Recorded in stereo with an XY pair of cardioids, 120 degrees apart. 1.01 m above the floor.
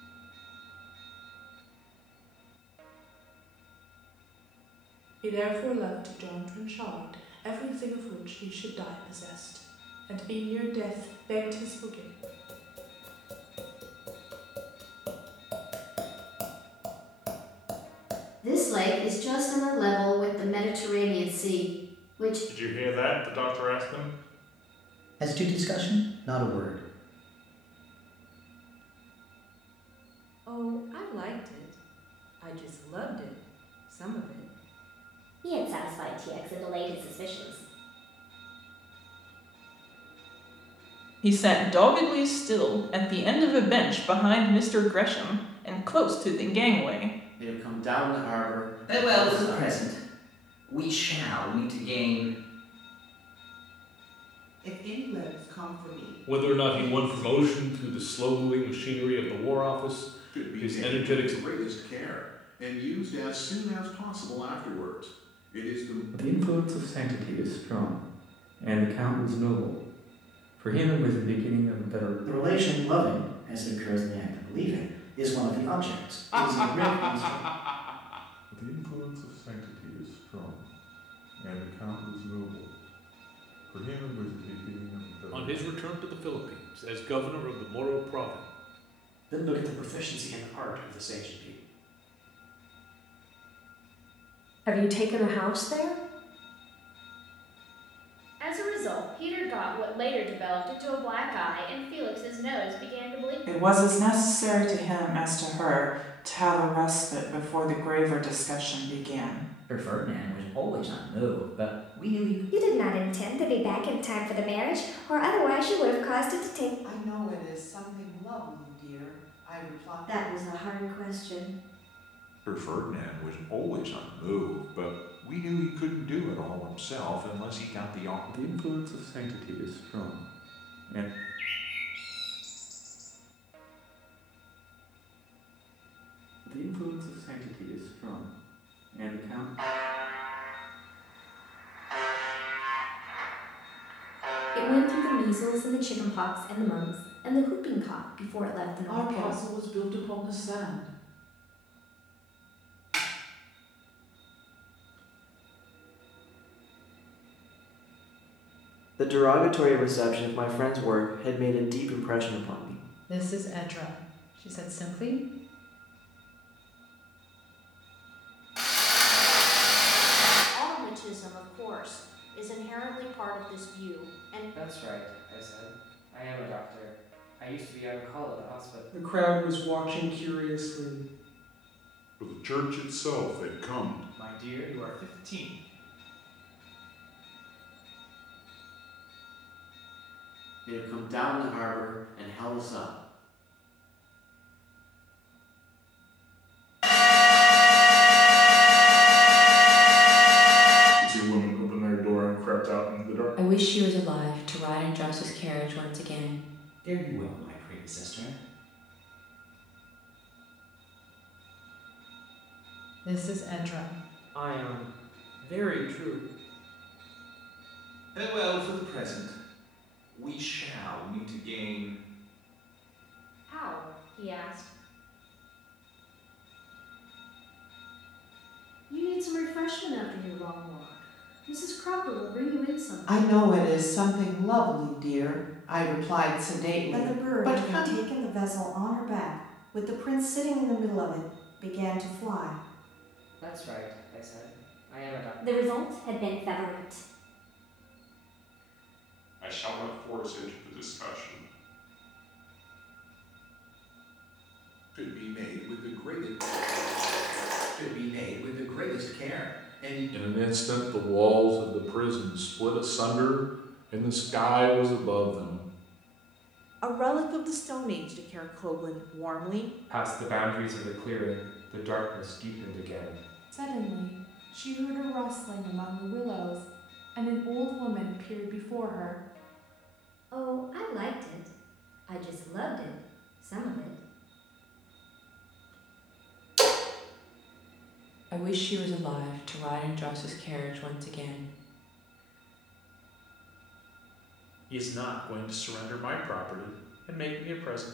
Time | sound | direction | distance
5.2 | a woman speaking | 65° right | 0.9 m
12.2 | tapping | 15° right | 0.6 m
18.4 | a woman speaking | 60° left | 1.3 m
22.5 | a man speaking | 60° left | 0.8 m
25.2 | a man speaking | 25° right | 0.7 m
30.5 | a woman speaking | 45° right | 0.7 m
35.4 | a woman speaking | 60° right | 0.6 m
41.2 | a woman speaking | 10° left | 0.6 m
47.4 | a man speaking | 65° right | 1.2 m
48.9 | a man speaking | 65° left | 1.6 m
54.6 | a woman speaking | 70° right | 1.8 m
56.3 | a man speaking | 45° left | 0.8 m
60.3 | a man speaking | 55° left | 1.2 m
66.1 | a man speaking | 60° right | 0.9 m
72.3 | a man speaking | 70° right | 1.5 m
76.3 | laughter | 50° left | 0.7 m
78.5 | a man speaking | 30° left | 0.7 m
85.3 | a man speaking | 50° right | 0.6 m
89.3 | a man speaking | 65° right | 1.3 m
94.7 | a woman speaking | 25° left | 0.8 m
98.4 | a woman speaking | 60° right | 0.9 m
103.5 | a woman speaking | 65° right | 1.3 m
109.7 | a man speaking | 40° right | 0.7 m
112.5 | a woman speaking | 55° left | 0.8 m
116.8 | a woman speaking | 70° left | 1.3 m
120.1 | a woman speaking | 70° right | 1.8 m
122.5 | a man speaking | 65° left | 0.7 m
128.3 | a man speaking | 65° right | 0.5 m
131.1 | a bird | 55° left | 1.0 m
136.4 | a man speaking | 65° right | 1.3 m
139.6 | a buzzer | 45° right | 0.9 m
144.6 | a woman speaking | 70° left | 0.9 m
148.9 | a woman speaking | 65° right | 1.5 m
152.9 | a snare drum | 50° right | 1.1 m
159.0 | a man speaking | 55° left | 0.7 m
163.1 | a woman speaking | 35° left | 0.7 m
168.6 | sawing | 15° left | 0.7 m
170.5 | a woman speaking | 60° left | 0.7 m
174.6 | a man speaking | 60° right | 1.2 m
178.9 | a woman speaking | 70° right | 1.2 m
182.2 | a man speaking | 60° left | 0.7 m
184.2 | a man speaking | 65° right | 1.1 m
190.7 | a man speaking | 55° left | 1.2 m
196.8 | an alarm | 70° left | 1.3 m
201.0 | a man speaking | 65° right | 1.3 m
203.4 | a woman speaking | 55° left | 0.9 m
206.8 | a woman speaking | 70° right | 1.6 m
213.1 | a woman speaking | 35° left | 0.8 m
214.3 | a man speaking | 45° right | 0.7 m
218.2 | a man speaking | 70° right | 1.5 m
223.5 | a woman speaking | 65° left | 1.0 m
228.9 | a woman speaking | 60° left | 1.3 m
233.1 | a woman speaking | 55° left | 1.0 m
236.9 | a woman speaking | 65° right | 1.2 m
243.4 | a man speaking | 60° right | 1.3 m
245.4 | a woman speaking | 50° right | 0.6 m
249.4 | a man speaking | 65° left | 1.4 m
254.9 | a man speaking | 65° left | 1.0 m
256.4 | boiling | 65° right | 1.5 m
257.8 | a man speaking | 70° right | 1.6 m
260.1 | a man speaking | 70° right | 0.8 m
266.8 | a woman speaking | 25° right | 0.5 m
269.9 | a man speaking | 50° right | 1.1 m
273.5 | a woman speaking | 50° right | 0.9 m
280.3 | a woman speaking | 60° right | 0.9 m
286.6 | a splash | 50° right | 0.8 m
288.3 | a woman speaking | 25° left | 0.7 m
294.7 | a man speaking | 55° left | 0.8 m